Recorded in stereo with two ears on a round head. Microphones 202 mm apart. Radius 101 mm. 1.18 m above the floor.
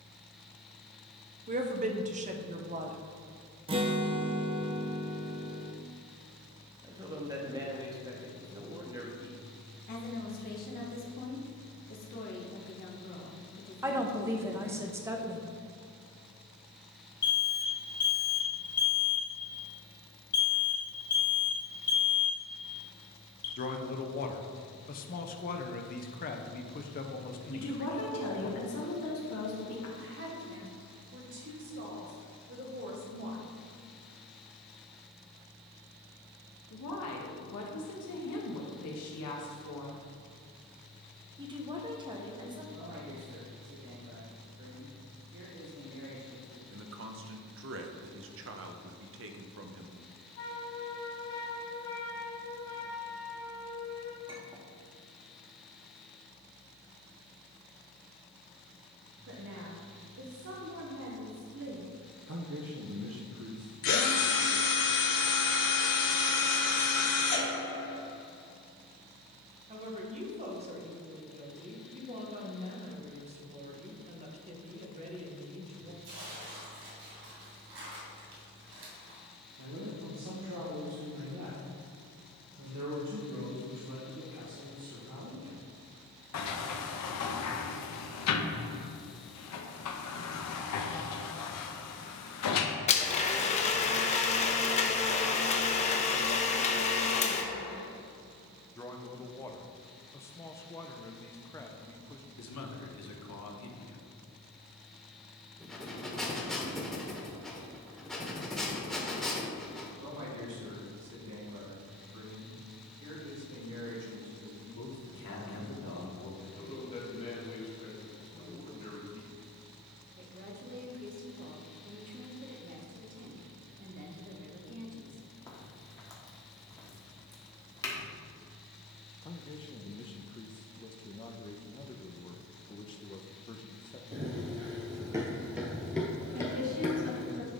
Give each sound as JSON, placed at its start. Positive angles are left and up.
{"t": 1.5, "sound": "a woman speaking", "side_deg": -30, "distance_m": 0.6}
{"t": 3.7, "sound": "a guitar", "side_deg": -25, "distance_m": 0.6}
{"t": 6.8, "sound": "a man speaking", "side_deg": -15, "distance_m": 1.0}
{"t": 9.9, "sound": "a woman speaking", "side_deg": 40, "distance_m": 1.3}
{"t": 13.8, "sound": "a woman speaking", "side_deg": -10, "distance_m": 0.7}
{"t": 17.2, "sound": "an alarm", "side_deg": 40, "distance_m": 1.2}
{"t": 23.6, "sound": "a man speaking", "side_deg": 35, "distance_m": 0.6}
{"t": 27.5, "sound": "a woman speaking", "side_deg": 65, "distance_m": 2.0}
{"t": 30.0, "sound": "a woman speaking", "side_deg": -50, "distance_m": 1.6}
{"t": 36.7, "sound": "a woman speaking", "side_deg": 70, "distance_m": 1.1}
{"t": 41.4, "sound": "a woman speaking", "side_deg": -20, "distance_m": 0.9}
{"t": 42.7, "sound": "a man speaking", "side_deg": -45, "distance_m": 1.6}
{"t": 46.7, "sound": "a man speaking", "side_deg": -60, "distance_m": 0.8}
{"t": 50.4, "sound": "a flute", "side_deg": 60, "distance_m": 1.9}
{"t": 54.3, "sound": "a clink", "side_deg": -20, "distance_m": 1.3}
{"t": 59.3, "sound": "a woman speaking", "side_deg": -55, "distance_m": 0.9}
{"t": 62.3, "sound": "a man speaking", "side_deg": -60, "distance_m": 0.7}
{"t": 63.8, "sound": "a drill", "side_deg": 85, "distance_m": 2.0}
{"t": 69.7, "sound": "a woman speaking", "side_deg": -30, "distance_m": 1.2}
{"t": 76.0, "sound": "tearing paper", "side_deg": -55, "distance_m": 2.5}
{"t": 79.6, "sound": "a man speaking", "side_deg": -70, "distance_m": 1.5}
{"t": 86.3, "sound": "a sliding door", "side_deg": 75, "distance_m": 0.8}
{"t": 92.9, "sound": "a blender", "side_deg": 30, "distance_m": 0.7}
{"t": 98.8, "sound": "a man speaking", "side_deg": 10, "distance_m": 0.6}
{"t": 102.4, "sound": "a man speaking", "side_deg": 75, "distance_m": 1.1}
{"t": 105.6, "sound": "breathing", "side_deg": 0, "distance_m": 1.2}
{"t": 110.0, "sound": "a man speaking", "side_deg": -65, "distance_m": 2.0}
{"t": 114.8, "sound": "a man speaking", "side_deg": 85, "distance_m": 2.5}
{"t": 116.4, "sound": "a man speaking", "side_deg": 25, "distance_m": 1.7}
{"t": 120.2, "sound": "a woman speaking", "side_deg": -35, "distance_m": 1.2}
{"t": 125.5, "sound": "a crack", "side_deg": 15, "distance_m": 1.4}
{"t": 129.2, "sound": "a man speaking", "side_deg": 20, "distance_m": 0.5}
{"t": 134.1, "sound": "running footsteps", "side_deg": -30, "distance_m": 1.5}
{"t": 136.3, "sound": "a woman speaking", "side_deg": -35, "distance_m": 1.7}